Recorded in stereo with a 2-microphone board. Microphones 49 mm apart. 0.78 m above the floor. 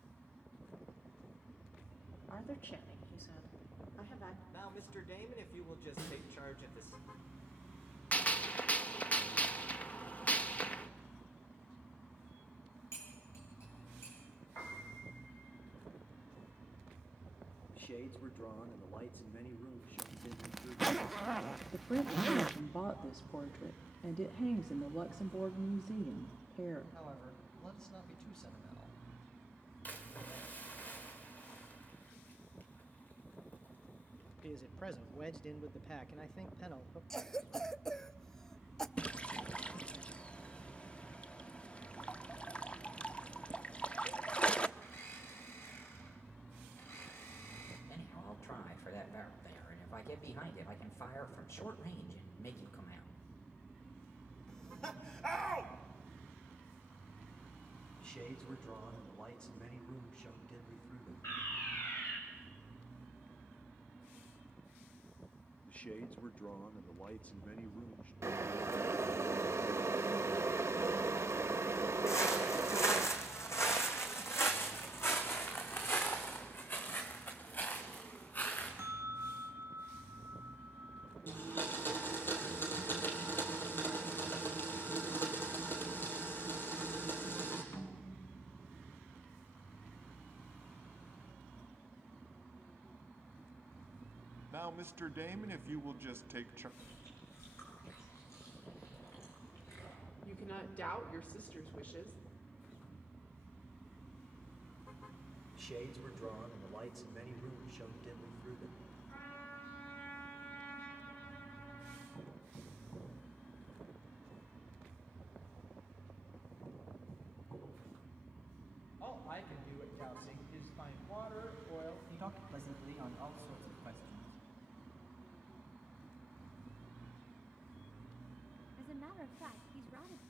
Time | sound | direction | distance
2.3 | a woman speaking | 45° left (ahead or behind) | 1.8 m
4.5 | a man speaking | 55° left (ahead or behind) | 2.5 m
6.0 | a snare drum | 70° left (ahead or behind) | 5 m
8.1 | a gunshot | 35° left (ahead or behind) | 1.0 m
12.9 | cutlery clinking | 65° left (ahead or behind) | 8.5 m
14.6 | a piano | 75° left (ahead or behind) | 6.5 m
17.7 | a man speaking | 40° left (ahead or behind) | 1.5 m
20.0 | a zipper | centre (ahead or behind) | 0.5 m
21.7 | a woman speaking | 30° left (ahead or behind) | 1.1 m
26.9 | a man speaking | 15° left (ahead or behind) | 4 m
29.8 | a splash | 40° left (ahead or behind) | 3 m
34.4 | a man speaking | 15° left (ahead or behind) | 0.6 m
37.1 | a cough | 10° left (ahead or behind) | 0.5 m
39.0 | a splash | 25° left (ahead or behind) | 0.6 m
44.8 | a blender | 60° left (ahead or behind) | 4.5 m
47.9 | a man speaking | 75° left (ahead or behind) | 3 m
54.5 | laughter | 15° left (ahead or behind) | 3 m
58.0 | a man speaking | 20° left (ahead or behind) | 5.5 m
61.2 | a fire alarm | 75° left (ahead or behind) | 8 m
65.7 | a man speaking | 30° left (ahead or behind) | 0.9 m
68.2 | boiling | 65° right (ahead or behind) | 1.2 m
72.1 | footsteps | 75° left (ahead or behind) | 2.5 m
78.8 | a bell | 55° right (ahead or behind) | 0.9 m
81.3 | a blender | 45° left (ahead or behind) | 4 m
87.7 | a snare drum | 75° left (ahead or behind) | 3.5 m
94.5 | a man speaking | 50° right (ahead or behind) | 1.1 m
96.8 | chewing | 80° left | 8.5 m
100.2 | a woman speaking | 30° left (ahead or behind) | 3.5 m
105.5 | a man speaking | centre (ahead or behind) | 4 m
109.1 | a trumpet | 60° left (ahead or behind) | 9.5 m
112.2 | knocking | 45° left (ahead or behind) | 6 m
119.0 | a woman speaking | 40° left (ahead or behind) | 4 m
122.1 | a man speaking | 55° right (ahead or behind) | 3.5 m
128.8 | a woman speaking | 5° right (ahead or behind) | 0.9 m